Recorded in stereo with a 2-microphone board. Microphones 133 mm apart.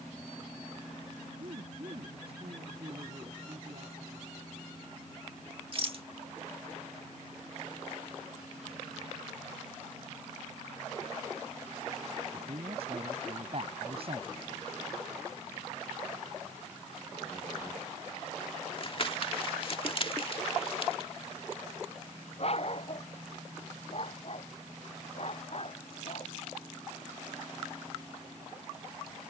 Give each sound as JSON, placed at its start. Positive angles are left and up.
{"t": 1.4, "sound": "a woman speaking", "side_deg": -45}
{"t": 5.7, "sound": "a rattle", "side_deg": -40}
{"t": 12.3, "sound": "a man speaking", "side_deg": -45}
{"t": 18.8, "sound": "crumpling", "side_deg": 40}
{"t": 22.4, "sound": "a dog barking", "side_deg": 50}